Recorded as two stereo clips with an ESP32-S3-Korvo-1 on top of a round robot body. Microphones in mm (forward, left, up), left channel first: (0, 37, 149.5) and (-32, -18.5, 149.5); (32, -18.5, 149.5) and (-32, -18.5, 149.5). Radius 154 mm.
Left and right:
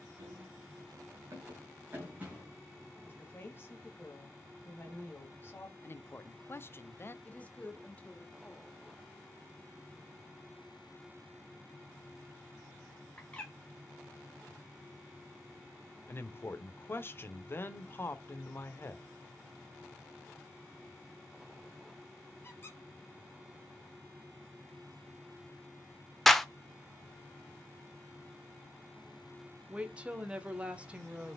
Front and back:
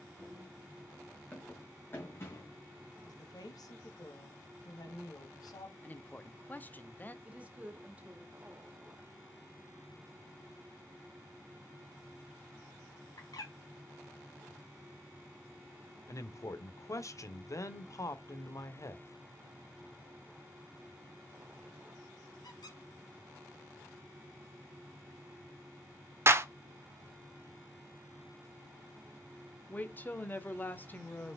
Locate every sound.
0.2 s running footsteps: 95° right, 3 m; by 2.6 s 50° right, 3 m
3.0 s a woman speaking: 5° left, 2.5 m
5.8 s a man speaking: 45° left, 1.0 m
7.2 s a woman speaking: 120° left, 2.0 m
13.2 s a bird: 10° right, 2.5 m
16.1 s a man speaking: 15° left, 1.4 m
22.4 s a squeak: straight ahead, 3 m
26.3 s a clap: 145° left, 1.2 m
29.7 s a woman speaking: 55° right, 1.5 m